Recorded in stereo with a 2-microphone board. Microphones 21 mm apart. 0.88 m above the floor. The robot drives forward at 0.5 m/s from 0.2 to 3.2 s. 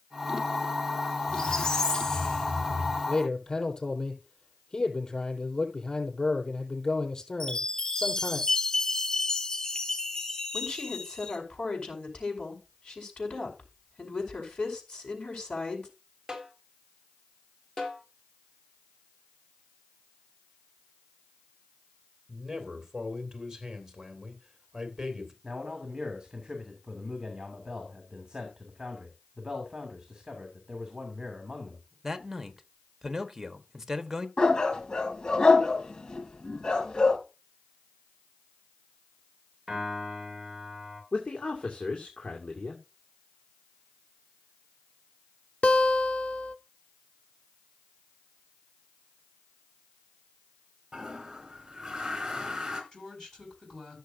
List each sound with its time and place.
1.3 s a squeak: 45° left (ahead or behind), 5 m; by 3.0 s 50° left (ahead or behind), 4.5 m
3.1 s a man speaking: 35° left (ahead or behind), 3.5 m
7.4 s a chime: 35° left (ahead or behind), 3 m
10.5 s a woman speaking: 75° left (ahead or behind), 5 m
16.3 s a snare drum: 15° right (ahead or behind), 3 m
17.8 s a snare drum: 30° left (ahead or behind), 5 m
22.3 s a man speaking: 10° right (ahead or behind), 2.5 m
25.4 s a man speaking: 25° right (ahead or behind), 2.5 m
32.0 s a man speaking: 10° right (ahead or behind), 1.2 m
34.4 s a dog barking: 55° left (ahead or behind), 4 m
39.7 s a piano: centre (ahead or behind), 4.5 m
41.1 s a man speaking: 80° left, 1.9 m
45.6 s a guitar: 70° left (ahead or behind), 0.8 m
50.9 s a toilet flushing: 15° right (ahead or behind), 3.5 m
52.9 s a woman speaking: 30° left (ahead or behind), 6.5 m